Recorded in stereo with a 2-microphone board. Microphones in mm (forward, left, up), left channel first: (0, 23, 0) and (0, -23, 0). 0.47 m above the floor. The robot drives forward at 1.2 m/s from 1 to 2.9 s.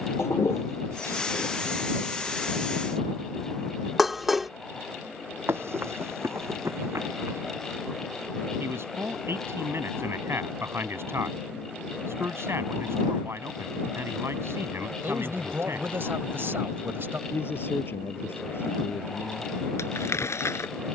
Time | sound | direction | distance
0.2 | a toilet flushing | 80° left | ?
4.0 | dishes clattering | 5° right (ahead or behind) | ?
5.5 | running footsteps | 60° right (ahead or behind) | ?
8.6 | a man speaking | 70° right (ahead or behind) | ?
15.0 | a man speaking | 55° right (ahead or behind) | ?
17.3 | a man speaking | 55° left (ahead or behind) | ?
19.8 | crumpling | 80° left | ?